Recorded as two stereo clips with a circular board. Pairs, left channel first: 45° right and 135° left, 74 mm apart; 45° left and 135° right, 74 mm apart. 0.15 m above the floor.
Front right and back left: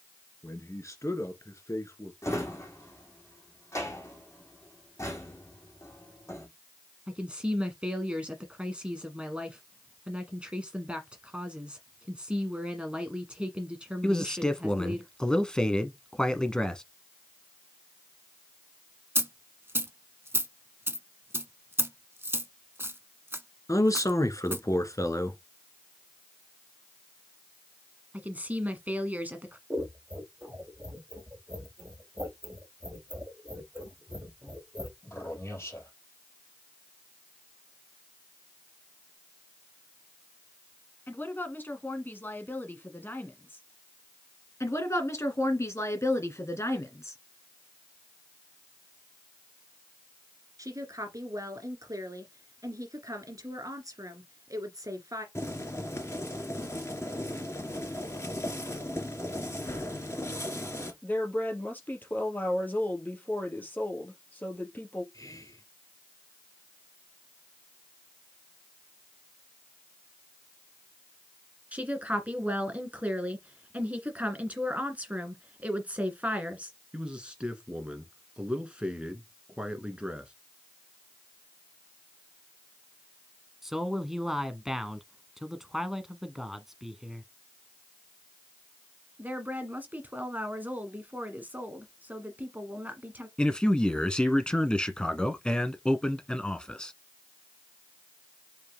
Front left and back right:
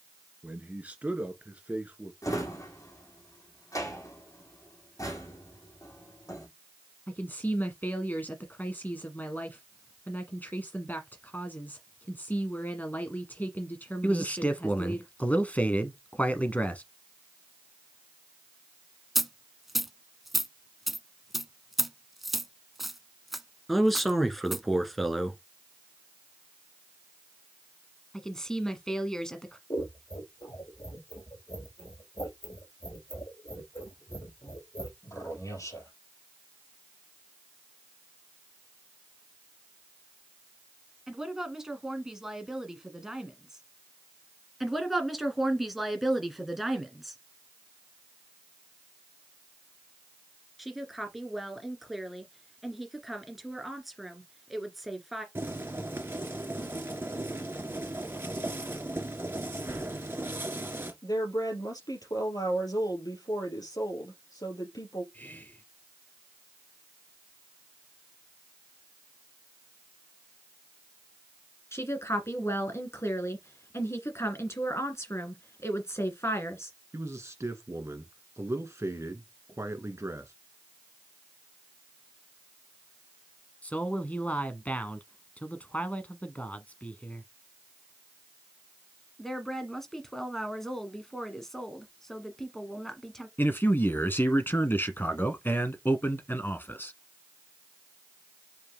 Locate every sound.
0.4 s a man speaking: 70° right, 2.5 m
2.2 s a drawer: straight ahead, 3.5 m
7.1 s a woman speaking: 75° left, 1.2 m
14.0 s a man speaking: 15° left, 1.1 m
19.1 s a dropped coin: 135° left, 0.7 m
23.7 s a man speaking: 45° right, 1.6 m
28.1 s a woman speaking: 115° left, 1.2 m
29.7 s scissors: 75° left, 3.5 m
35.0 s a man speaking: 10° left, 4 m
41.1 s a woman speaking: 60° right, 1.5 m
44.6 s a woman speaking: 50° right, 2 m
50.6 s a woman speaking: 135° left, 2 m
55.4 s boiling: 85° right, 2.5 m
61.0 s a woman speaking: 20° left, 3 m
65.1 s whispering: 20° right, 3.5 m
71.7 s a woman speaking: 75° left, 2 m
76.9 s a man speaking: 155° right, 1.6 m
83.6 s a man speaking: 60° left, 1.0 m
89.2 s a woman speaking: 120° left, 1.4 m
93.4 s a man speaking: 20° left, 1.1 m